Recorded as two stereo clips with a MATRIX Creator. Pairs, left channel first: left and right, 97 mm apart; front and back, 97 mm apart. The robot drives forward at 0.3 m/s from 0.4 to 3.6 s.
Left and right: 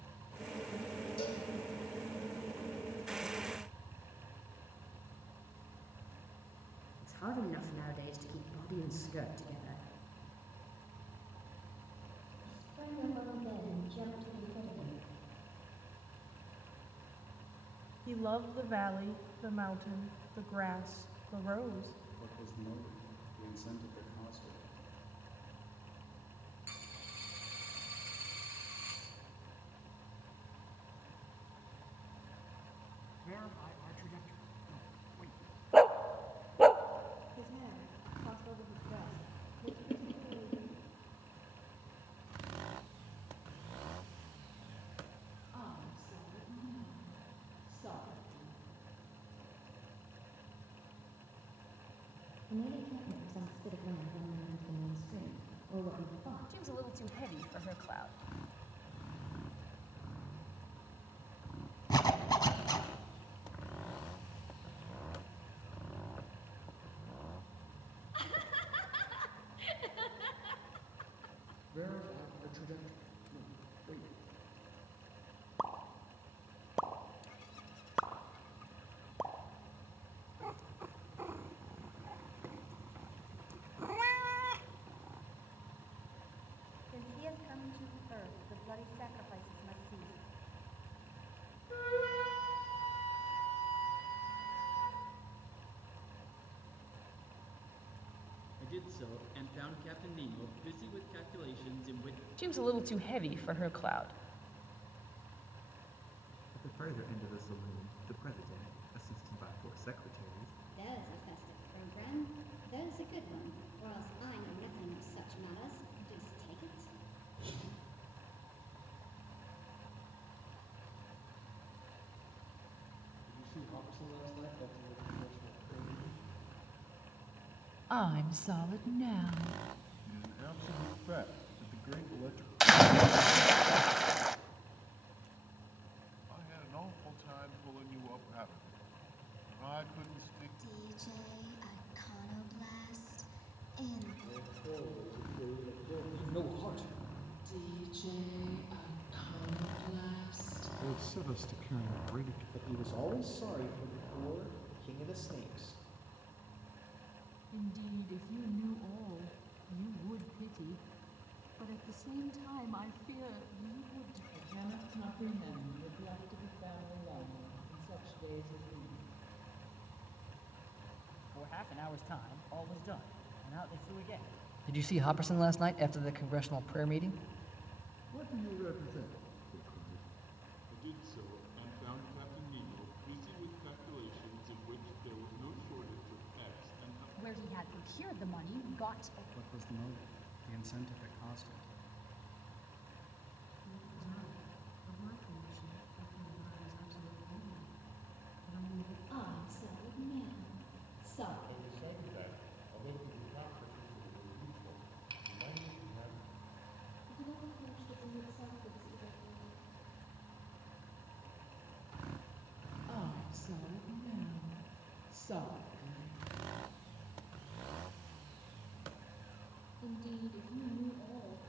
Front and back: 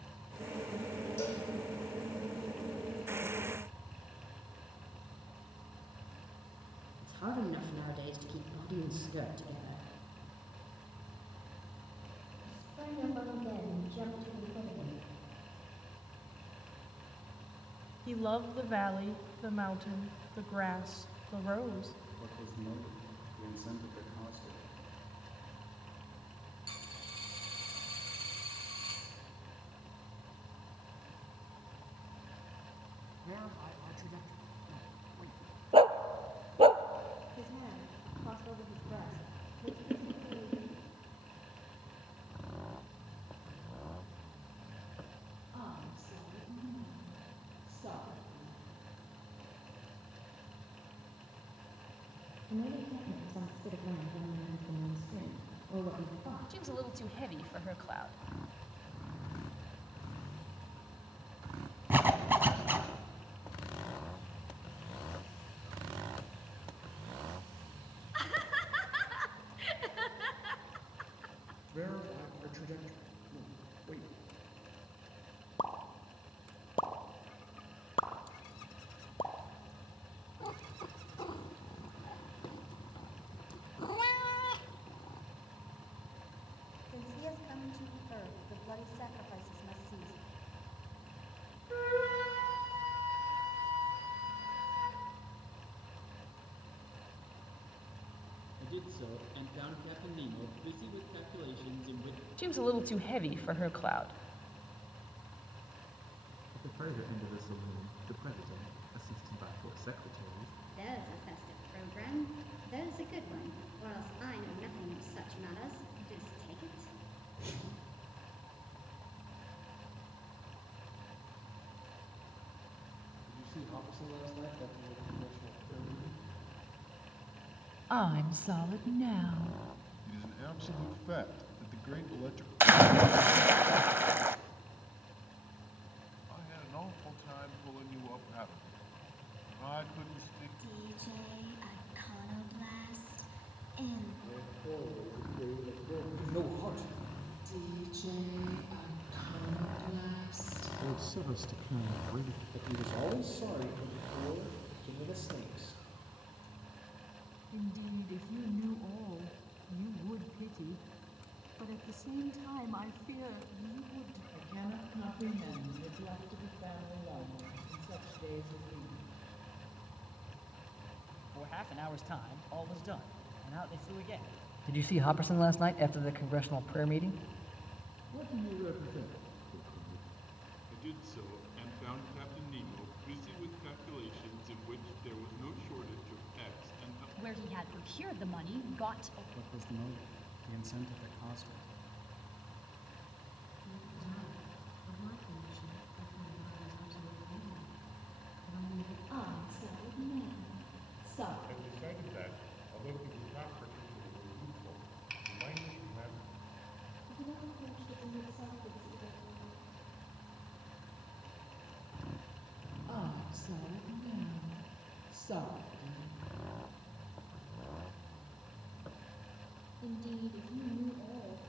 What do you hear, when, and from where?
1.2 s a cowbell: 65° left, 6.5 m
7.0 s a woman speaking: 150° left, 4 m
12.4 s a woman speaking: 115° right, 9.5 m
18.1 s a woman speaking: 100° right, 1.1 m
22.2 s a man speaking: 110° left, 8.5 m
26.7 s a dropped coin: 155° right, 3.5 m
33.2 s a man speaking: 155° left, 1.7 m
35.7 s a dog barking: 175° right, 1.1 m
37.4 s a woman speaking: 135° right, 5 m
39.7 s knocking: 105° left, 2.5 m
45.5 s a woman speaking: 165° right, 8.5 m
52.5 s a woman speaking: 140° right, 4.5 m
56.5 s a woman speaking: 85° left, 1.3 m
61.9 s a zipper: 120° left, 1.7 m
68.1 s laughter: 90° left, 2.5 m
71.7 s a man speaking: 125° right, 4 m
75.6 s a pop: 5° right, 1.4 m
80.4 s a cat meowing: 25° right, 0.5 m
86.9 s a woman speaking: 25° right, 1.7 m
91.7 s a flute: 115° left, 7 m
98.6 s a man speaking: 170° left, 3.5 m
102.4 s a woman speaking: 40° left, 1.0 m
106.5 s a man speaking: 145° left, 2.5 m
110.8 s a woman speaking: 100° left, 5.5 m
117.4 s a whoosh: 115° right, 6.5 m
123.3 s a man speaking: 100° left, 8 m
127.9 s a woman speaking: 140° right, 1.0 m
130.1 s a man speaking: 85° right, 1.4 m
132.6 s a splash: 170° right, 0.6 m
136.3 s a man speaking: 45° right, 1.1 m
140.6 s a woman speaking: 120° left, 2 m
144.2 s a man speaking: 60° left, 4.5 m
146.1 s a man speaking: 120° left, 6.5 m
147.4 s a woman speaking: 130° left, 8.5 m
150.8 s a man speaking: 165° left, 2.0 m
152.5 s a man speaking: 170° left, 6.5 m
157.5 s a woman speaking: 130° right, 1.6 m
164.3 s a woman speaking: 130° right, 5.5 m
171.2 s a man speaking: 100° left, 1.2 m
174.7 s a man speaking: 15° left, 0.9 m
178.1 s a man speaking: straight behind, 2.5 m
180.7 s a man speaking: 95° right, 2.5 m
187.2 s a woman speaking: 105° left, 1.5 m
189.3 s a man speaking: 170° left, 1.7 m
193.7 s a woman speaking: 40° left, 3 m
199.1 s a woman speaking: 105° left, 6.5 m
201.5 s a man speaking: 105° right, 4.5 m
205.1 s tapping: 95° right, 3 m
207.1 s a woman speaking: 105° left, 6.5 m
212.9 s a woman speaking: 150° right, 4.5 m
219.8 s a woman speaking: 135° left, 5.5 m